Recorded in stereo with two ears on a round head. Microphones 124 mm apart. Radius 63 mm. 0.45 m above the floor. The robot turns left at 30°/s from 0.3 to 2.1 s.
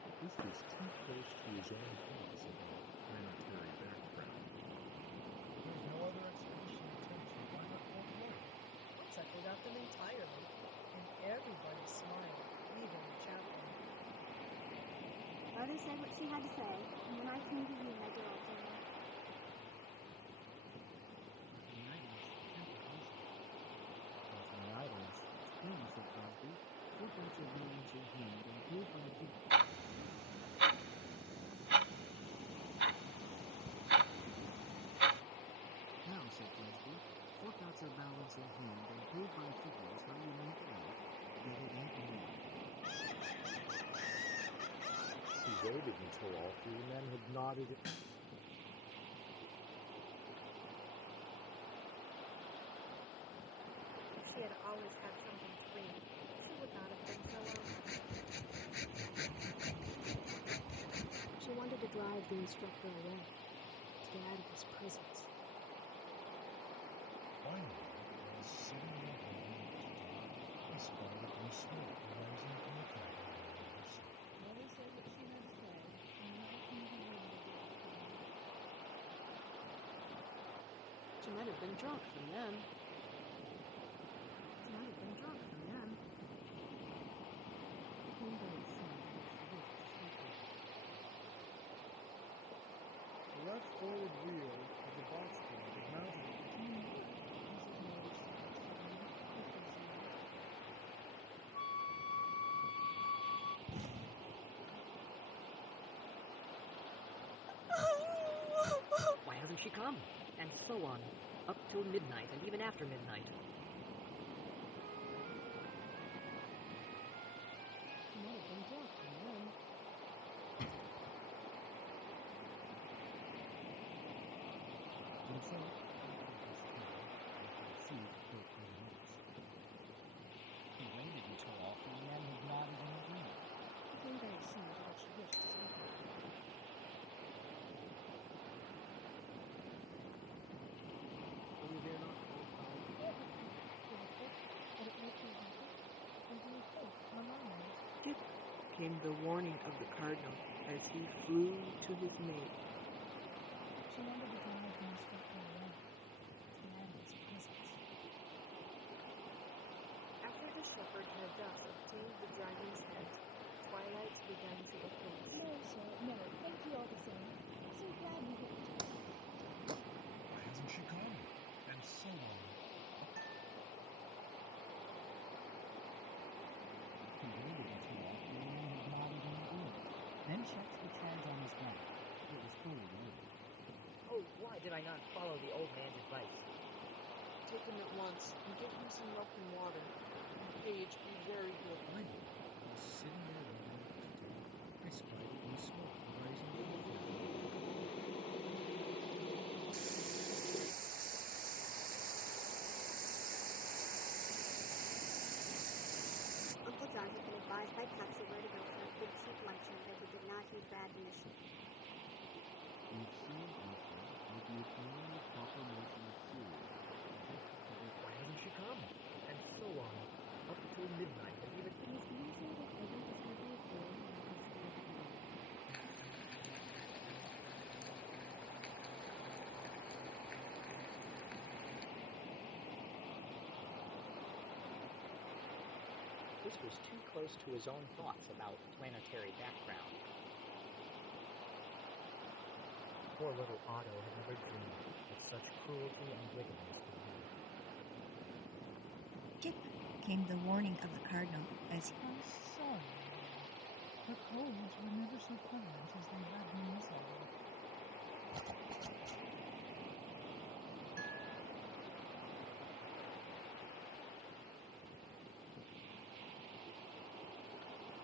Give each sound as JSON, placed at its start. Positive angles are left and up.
{"t": 0.2, "sound": "a man speaking", "azimuth_deg": 160}
{"t": 5.5, "sound": "a man speaking", "side_deg": -60}
{"t": 8.9, "sound": "a woman speaking", "side_deg": 60}
{"t": 15.5, "sound": "a woman speaking", "side_deg": -20}
{"t": 21.5, "sound": "a man speaking", "side_deg": -55}
{"t": 24.3, "sound": "a man speaking", "side_deg": 20}
{"t": 25.6, "sound": "a man speaking", "side_deg": 45}
{"t": 29.5, "sound": "ticking", "side_deg": -90}
{"t": 36.0, "sound": "a man speaking", "side_deg": 25}
{"t": 42.8, "sound": "laughter", "side_deg": 60}
{"t": 45.5, "sound": "a man speaking", "side_deg": 25}
{"t": 47.9, "sound": "a snare drum", "side_deg": 85}
{"t": 54.2, "sound": "a woman speaking", "side_deg": -15}
{"t": 57.1, "sound": "sawing", "side_deg": 80}
{"t": 61.4, "sound": "a woman speaking", "side_deg": 35}
{"t": 67.4, "sound": "a man speaking", "side_deg": 60}
{"t": 74.4, "sound": "a woman speaking", "side_deg": -45}
{"t": 81.2, "sound": "a woman speaking", "side_deg": -5}
{"t": 84.6, "sound": "a woman speaking", "side_deg": 20}
{"t": 88.1, "sound": "a woman speaking", "side_deg": -20}
{"t": 93.3, "sound": "a man speaking", "side_deg": -25}
{"t": 96.5, "sound": "a woman speaking", "side_deg": 60}
{"t": 101.5, "sound": "a flute", "side_deg": 40}
{"t": 103.7, "sound": "an explosion", "side_deg": -45}
{"t": 107.5, "sound": "crying", "side_deg": -5}
{"t": 109.3, "sound": "a man speaking", "side_deg": -10}
{"t": 114.7, "sound": "a flute", "side_deg": -70}
{"t": 118.1, "sound": "a woman speaking", "side_deg": 0}
{"t": 120.6, "sound": "a door slam", "side_deg": 75}
{"t": 125.3, "sound": "a man speaking", "side_deg": -60}
{"t": 130.8, "sound": "a man speaking", "side_deg": -50}
{"t": 133.9, "sound": "a woman speaking", "side_deg": 50}
{"t": 135.3, "sound": "a bicycle bell", "side_deg": 65}
{"t": 141.6, "sound": "a man speaking", "side_deg": 20}
{"t": 143.0, "sound": "a woman speaking", "side_deg": 45}
{"t": 148.0, "sound": "a woman speaking", "side_deg": -10}
{"t": 153.9, "sound": "a woman speaking", "side_deg": 50}
{"t": 160.2, "sound": "a woman speaking", "side_deg": -20}
{"t": 165.3, "sound": "a woman speaking", "side_deg": -30}
{"t": 168.8, "sound": "a door slam", "side_deg": -30}
{"t": 170.3, "sound": "a man speaking", "side_deg": -70}
{"t": 173.2, "sound": "a guitar", "side_deg": -75}
{"t": 177.2, "sound": "a man speaking", "side_deg": -60}
{"t": 184.1, "sound": "a man speaking", "side_deg": 15}
{"t": 187.5, "sound": "a woman speaking", "side_deg": 40}
{"t": 191.9, "sound": "a man speaking", "side_deg": -75}
{"t": 196.5, "sound": "boiling", "side_deg": 40}
{"t": 199.7, "sound": "frying", "side_deg": -65}
{"t": 206.7, "sound": "a woman speaking", "side_deg": 20}
{"t": 212.9, "sound": "a man speaking", "side_deg": 5}
{"t": 218.0, "sound": "a man speaking", "side_deg": 15}
{"t": 221.8, "sound": "a woman speaking", "side_deg": -15}
{"t": 225.7, "sound": "frying", "side_deg": 10}
{"t": 236.4, "sound": "a man speaking", "side_deg": -5}
{"t": 243.2, "sound": "a man speaking", "side_deg": 15}
{"t": 249.4, "sound": "a woman speaking", "side_deg": -55}
{"t": 252.0, "sound": "a woman speaking", "side_deg": 65}
{"t": 258.3, "sound": "a zipper", "side_deg": -30}
{"t": 261.0, "sound": "a guitar", "side_deg": -75}